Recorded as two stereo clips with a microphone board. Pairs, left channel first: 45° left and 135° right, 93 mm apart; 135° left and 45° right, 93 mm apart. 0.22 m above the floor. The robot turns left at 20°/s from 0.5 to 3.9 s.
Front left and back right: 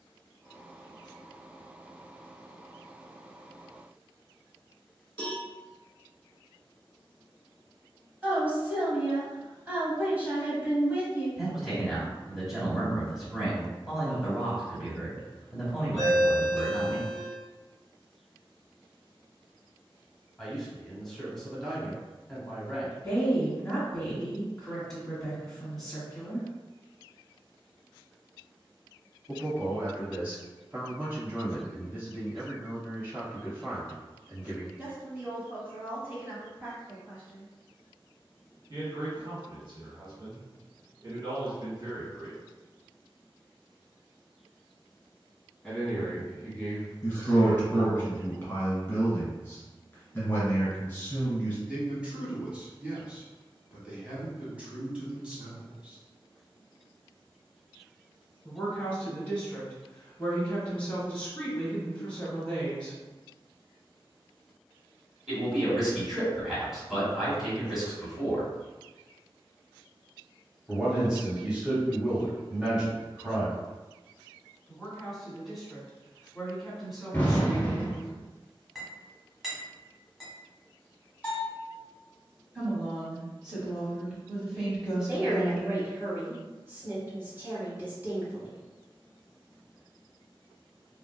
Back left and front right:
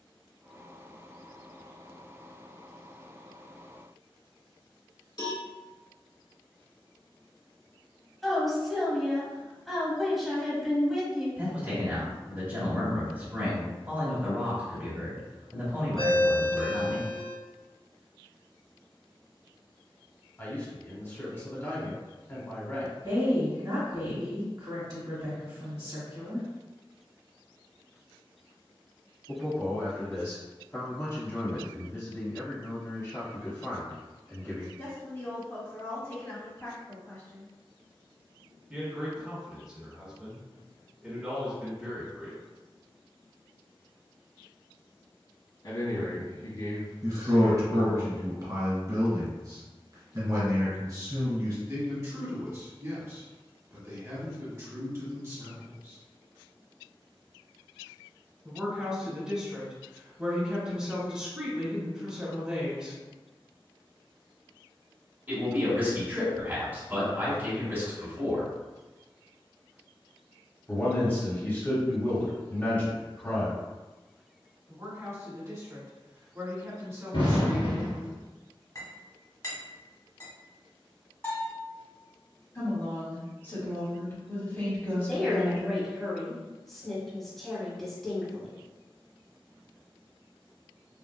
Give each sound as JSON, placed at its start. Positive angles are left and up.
{"t": 5.2, "sound": "a cowbell", "azimuth_deg": 120, "distance_m": 1.8}
{"t": 8.2, "sound": "a woman speaking", "azimuth_deg": -135, "distance_m": 1.0}
{"t": 11.4, "sound": "a man speaking", "azimuth_deg": -50, "distance_m": 1.7}
{"t": 16.0, "sound": "a ringtone", "azimuth_deg": 130, "distance_m": 1.7}
{"t": 20.4, "sound": "a man speaking", "azimuth_deg": 125, "distance_m": 1.1}
{"t": 23.0, "sound": "a woman speaking", "azimuth_deg": -35, "distance_m": 1.6}
{"t": 29.3, "sound": "a man speaking", "azimuth_deg": 165, "distance_m": 1.4}
{"t": 34.8, "sound": "a woman speaking", "azimuth_deg": 175, "distance_m": 1.3}
{"t": 38.7, "sound": "a man speaking", "azimuth_deg": -115, "distance_m": 1.5}
{"t": 45.6, "sound": "a man speaking", "azimuth_deg": 125, "distance_m": 1.8}
{"t": 47.0, "sound": "a man speaking", "azimuth_deg": -15, "distance_m": 1.6}
{"t": 51.7, "sound": "a man speaking", "azimuth_deg": -70, "distance_m": 1.2}
{"t": 58.5, "sound": "a woman speaking", "azimuth_deg": 10, "distance_m": 1.0}
{"t": 65.3, "sound": "a man speaking", "azimuth_deg": -55, "distance_m": 1.5}
{"t": 70.7, "sound": "a man speaking", "azimuth_deg": 155, "distance_m": 1.1}
{"t": 74.7, "sound": "a woman speaking", "azimuth_deg": -45, "distance_m": 1.5}
{"t": 77.1, "sound": "an explosion", "azimuth_deg": 115, "distance_m": 1.7}
{"t": 78.8, "sound": "a clink", "azimuth_deg": 140, "distance_m": 1.1}
{"t": 81.2, "sound": "a bell", "azimuth_deg": 110, "distance_m": 1.6}
{"t": 82.5, "sound": "a woman speaking", "azimuth_deg": 155, "distance_m": 1.3}
{"t": 85.1, "sound": "a woman speaking", "azimuth_deg": -140, "distance_m": 1.2}